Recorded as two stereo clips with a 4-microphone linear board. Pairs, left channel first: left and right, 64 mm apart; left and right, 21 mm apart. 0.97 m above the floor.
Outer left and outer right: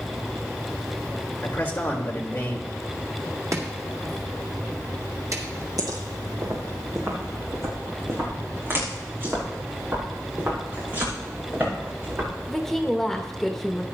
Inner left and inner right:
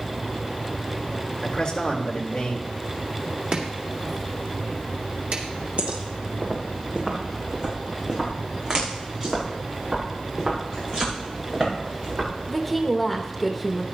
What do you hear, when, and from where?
1.4 s a man speaking: 30° left (ahead or behind), 2 m
3.5 s chopping: 55° right (ahead or behind), 2 m
5.8 s footsteps: 65° right (ahead or behind), 2.5 m; by 12.3 s 30° right (ahead or behind), 9 m
12.5 s a woman speaking: 5° left (ahead or behind), 0.9 m